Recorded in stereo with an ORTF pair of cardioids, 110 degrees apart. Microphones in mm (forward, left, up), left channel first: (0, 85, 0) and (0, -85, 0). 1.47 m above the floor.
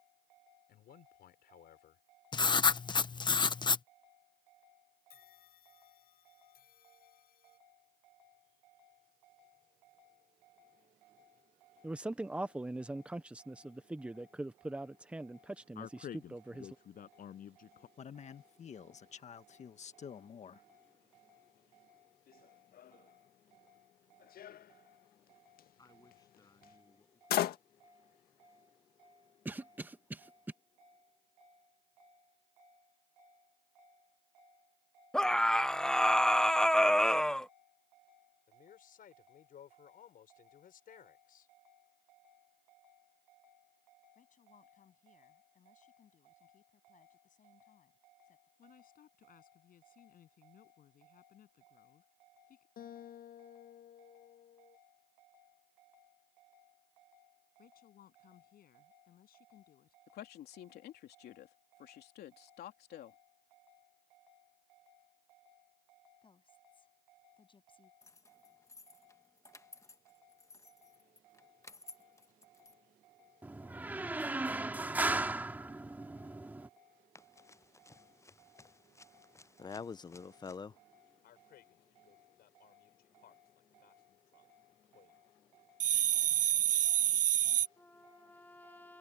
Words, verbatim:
In one point, however, there was something awful in his unconsciousness of the figure that could have put out its hand and touched him Our as he Kragan stooped over his... Through that army of Jakar. What a man feels, a child feels still more. I wish I knew what... The mere sight of me drove her almost into hysterics. Rachel won't come here unless she can do it and keep her pledge at the same time, said the... When I stopped to ask if he had seen anything noteworthy happen at the Grove, he... Rachel won't come here unless she can do it. The question seemed to interest Judith, for she stood stock still. Ghosts. The gypsy... That was a little fellow. Our Kragan can go through that army of Jakars like fastened drum.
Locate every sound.
0.7 s a man speaking: 70° left
2.3 s writing: 25° left
5.1 s a bell: 65° left
11.8 s a man speaking: 5° right
15.8 s a man speaking: 55° left
18.0 s a man speaking: 40° left
22.3 s running footsteps: 60° left
25.8 s a man speaking: 20° left
27.3 s a door slam: 70° left
29.4 s a cough: 10° right
35.1 s a scream: 5° left
38.5 s a man speaking: 55° left
44.1 s a woman speaking: 50° left
48.6 s a woman speaking: 55° left
52.8 s a guitar: 55° left
57.6 s a woman speaking: 60° left
60.1 s a woman speaking: 70° left
66.2 s a woman speaking: 30° left
68.0 s keys jangling: 15° left
73.4 s a door slam: 10° right
77.2 s running footsteps: 15° left
79.6 s a man speaking: 25° left
81.2 s a man speaking: 65° left
85.8 s a bell: 50° right
87.8 s a trumpet: 10° left